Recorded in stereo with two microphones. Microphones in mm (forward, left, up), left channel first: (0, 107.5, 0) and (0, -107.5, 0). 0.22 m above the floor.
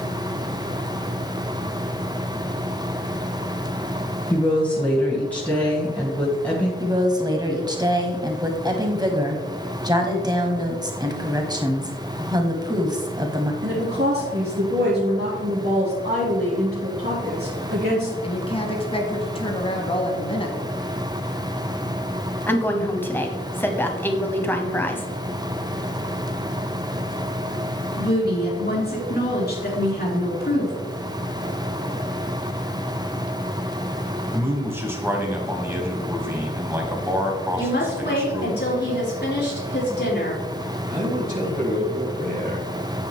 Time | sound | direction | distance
4.3 | a woman speaking | 5° left (ahead or behind) | 1.5 m
6.8 | a woman speaking | 20° right (ahead or behind) | 1.2 m
13.6 | a woman speaking | 50° right (ahead or behind) | 3 m
18.2 | a woman speaking | 25° left (ahead or behind) | 1.4 m
22.5 | a woman speaking | 10° left (ahead or behind) | 1.0 m
28.0 | a woman speaking | 50° left (ahead or behind) | 2 m
34.3 | a man speaking | 10° right (ahead or behind) | 1.2 m
37.6 | a woman speaking | 50° left (ahead or behind) | 3.5 m
40.9 | a man speaking | 40° right (ahead or behind) | 2 m